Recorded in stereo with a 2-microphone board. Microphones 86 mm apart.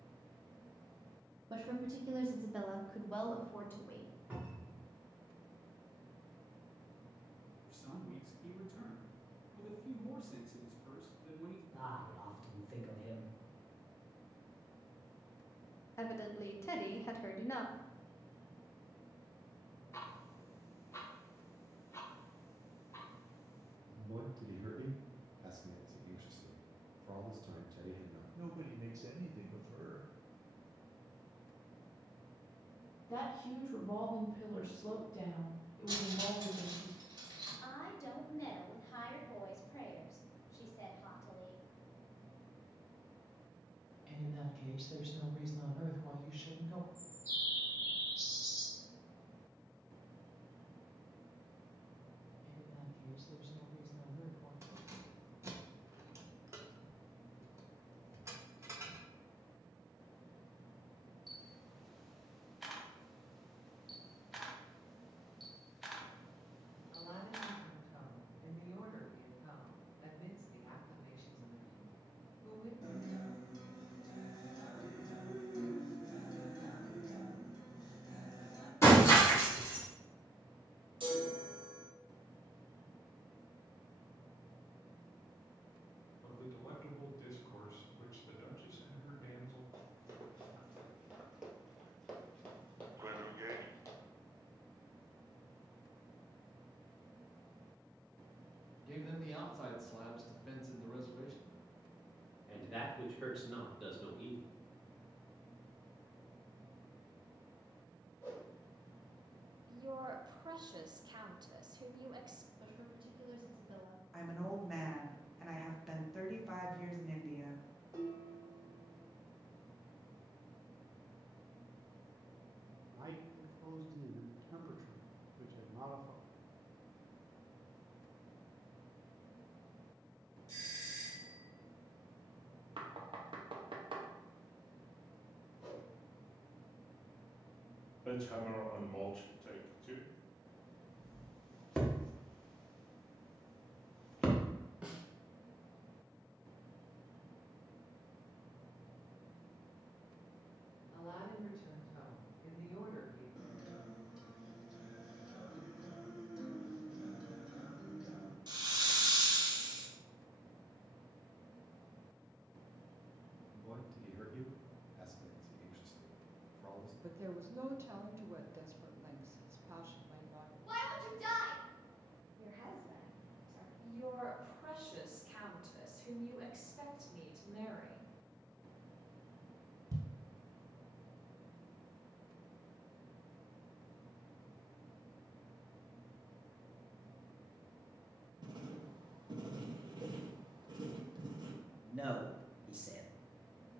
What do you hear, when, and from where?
1.5 s a woman speaking: 55° right (ahead or behind), 0.6 m; by 4.1 s 30° left (ahead or behind), 1.0 m
4.3 s a cupboard door: 20° right (ahead or behind), 2.0 m
7.6 s a man speaking: 10° right (ahead or behind), 2 m
11.7 s a man speaking: 5° right (ahead or behind), 1.9 m
16.0 s a woman speaking: 30° left (ahead or behind), 0.7 m
19.9 s ticking: 30° left (ahead or behind), 0.6 m
23.9 s a man speaking: 50° right (ahead or behind), 0.6 m
28.4 s a man speaking: 40° right (ahead or behind), 0.5 m
33.1 s a woman speaking: 50° left (ahead or behind), 1.8 m
35.9 s cutlery clinking: 60° right (ahead or behind), 1.8 m
37.6 s a woman speaking: 35° left (ahead or behind), 1.2 m
44.1 s a woman speaking: 5° right (ahead or behind), 1.7 m
47.0 s a bird: 30° left (ahead or behind), 2.5 m
52.4 s a woman speaking: 25° left (ahead or behind), 1.3 m
54.6 s keys jangling: 35° right (ahead or behind), 0.7 m
61.3 s a camera shutter: centre (ahead or behind), 0.6 m
66.9 s a woman speaking: 40° left (ahead or behind), 2.5 m
72.8 s a guitar: 45° left (ahead or behind), 1.2 m
78.8 s breaking glass: 30° left (ahead or behind), 1.5 m
81.0 s a chime: 75° right (ahead or behind), 1.4 m
86.2 s a man speaking: 40° left (ahead or behind), 1.5 m
89.7 s running footsteps: 35° right (ahead or behind), 1.8 m; by 94.0 s 35° left (ahead or behind), 1.9 m
93.0 s a man speaking: 35° right (ahead or behind), 0.6 m
98.9 s a man speaking: centre (ahead or behind), 1.5 m
102.5 s a man speaking: 5° right (ahead or behind), 2.5 m
108.2 s a whoosh: 25° left (ahead or behind), 2.5 m
109.7 s a woman speaking: 55° right (ahead or behind), 0.5 m
112.6 s a woman speaking: 70° right (ahead or behind), 1.0 m
114.1 s a woman speaking: centre (ahead or behind), 1.1 m
117.9 s dishes clattering: 35° right (ahead or behind), 1.4 m
122.9 s a man speaking: 45° right (ahead or behind), 0.8 m
130.5 s a doorbell: 40° left (ahead or behind), 1.7 m
132.8 s knocking: 75° right (ahead or behind), 0.8 m
135.6 s a whoosh: 5° right (ahead or behind), 2.5 m
138.1 s hammering: 5° left (ahead or behind), 1.0 m
144.8 s a snare drum: 15° right (ahead or behind), 0.8 m
150.9 s a woman speaking: 60° left (ahead or behind), 1.0 m
153.3 s a guitar: 10° right (ahead or behind), 1.0 m
158.5 s a hiss: 55° right (ahead or behind), 0.9 m
163.4 s a man speaking: 5° left (ahead or behind), 1.3 m
167.0 s a woman speaking: 30° right (ahead or behind), 0.6 m
170.7 s a shout: 5° right (ahead or behind), 1.7 m
172.4 s a woman speaking: 45° right (ahead or behind), 0.7 m
173.8 s a woman speaking: 10° right (ahead or behind), 1.7 m
179.9 s a thud: 45° right (ahead or behind), 2 m
188.4 s writing: 60° right (ahead or behind), 0.7 m
191.8 s a man speaking: 15° right (ahead or behind), 1.0 m